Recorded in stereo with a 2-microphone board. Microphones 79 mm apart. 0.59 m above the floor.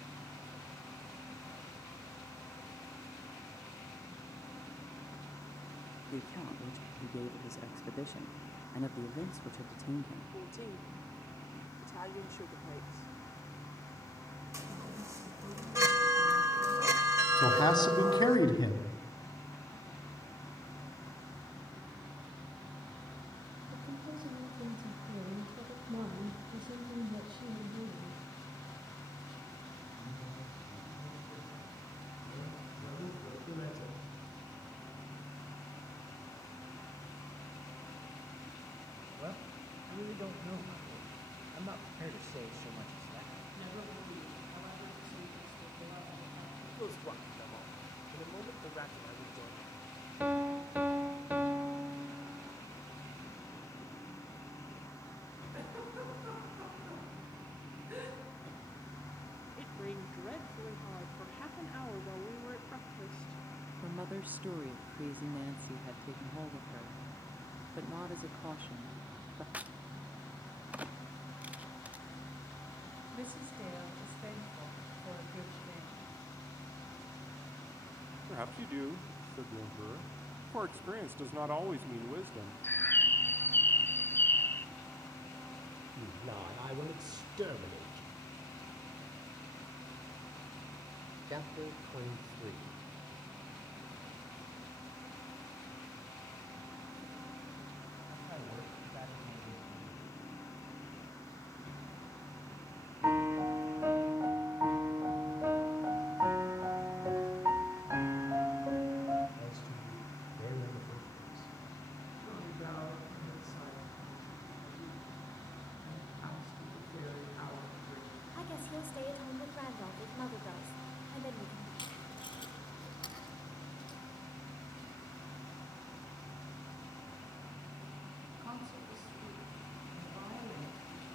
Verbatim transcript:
The account which he gave of his expedition, and of the events which had detained him. fourteen. Italian sugar cakes. So Hassebu carried him. The composing influence of her in public mind was something that she had done. Well, I really don't know, my lord. I'm not prepared to say so much as that. Never believe, however, the secrets will fill out the account. It was right, Lamont. In a moment, the rat and I will join you. It rained dreadfully hard for half an hour while we were at breakfast. Her mother's story of crazy Nancy had taken hold of her, but not as a caution. Missus Hale is thankful for a good thing. Perhaps you do, said the Emperor, for experience does not always mean wisdom. You lie, I will exterminate you. Chapter twenty-three. Stay at home with Randolph if Mother does, and then we can... Consul was sweet and violent.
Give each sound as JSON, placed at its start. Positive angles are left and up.
{"t": 6.1, "sound": "a man speaking", "side_deg": 35, "distance_m": 0.9}
{"t": 10.3, "sound": "a woman speaking", "side_deg": 35, "distance_m": 1.5}
{"t": 14.5, "sound": "a chime", "side_deg": -35, "distance_m": 2.5}
{"t": 17.4, "sound": "a man speaking", "side_deg": 65, "distance_m": 3.5}
{"t": 23.7, "sound": "a woman speaking", "side_deg": -75, "distance_m": 3.0}
{"t": 30.0, "sound": "a man speaking", "side_deg": 10, "distance_m": 8.5}
{"t": 32.2, "sound": "a man speaking", "side_deg": 45, "distance_m": 7.0}
{"t": 39.2, "sound": "a man speaking", "side_deg": -35, "distance_m": 2.5}
{"t": 43.5, "sound": "a man speaking", "side_deg": -75, "distance_m": 8.0}
{"t": 46.6, "sound": "a man speaking", "side_deg": 45, "distance_m": 1.8}
{"t": 50.2, "sound": "a piano", "side_deg": -25, "distance_m": 1.7}
{"t": 55.5, "sound": "a giggle", "side_deg": -30, "distance_m": 8.5}
{"t": 59.6, "sound": "a woman speaking", "side_deg": 10, "distance_m": 1.7}
{"t": 63.8, "sound": "a woman speaking", "side_deg": -20, "distance_m": 0.9}
{"t": 69.5, "sound": "a crack", "side_deg": -20, "distance_m": 0.8}
{"t": 73.1, "sound": "a woman speaking", "side_deg": -25, "distance_m": 3.5}
{"t": 78.3, "sound": "a man speaking", "side_deg": -25, "distance_m": 1.3}
{"t": 82.6, "sound": "a bird", "side_deg": 25, "distance_m": 0.5}
{"t": 86.0, "sound": "a man speaking", "side_deg": -60, "distance_m": 1.9}
{"t": 91.3, "sound": "a man speaking", "side_deg": -55, "distance_m": 2.5}
{"t": 98.1, "sound": "a man speaking", "side_deg": -30, "distance_m": 3.5}
{"t": 103.0, "sound": "a piano", "side_deg": -30, "distance_m": 1.0}
{"t": 109.4, "sound": "a man speaking", "side_deg": 70, "distance_m": 4.0}
{"t": 112.2, "sound": "a woman speaking", "side_deg": 40, "distance_m": 8.5}
{"t": 118.3, "sound": "a woman speaking", "side_deg": 20, "distance_m": 2.0}
{"t": 121.8, "sound": "tape being pulled", "side_deg": 85, "distance_m": 8.5}
{"t": 128.3, "sound": "a woman speaking", "side_deg": -55, "distance_m": 7.0}